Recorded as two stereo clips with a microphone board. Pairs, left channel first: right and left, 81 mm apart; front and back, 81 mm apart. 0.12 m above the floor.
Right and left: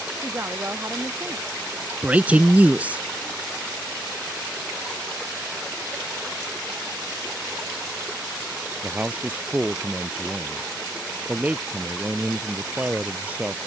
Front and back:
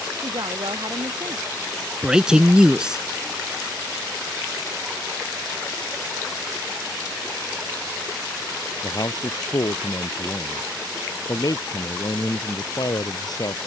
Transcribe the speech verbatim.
一jolly well had him a chance. Breaking news. The house was full to Nancy Ellen. The latecomer ran in from the twilight of the south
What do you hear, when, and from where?
0.2 s a woman speaking: 150° left
2.0 s a man speaking: 120° left
8.8 s a man speaking: 20° left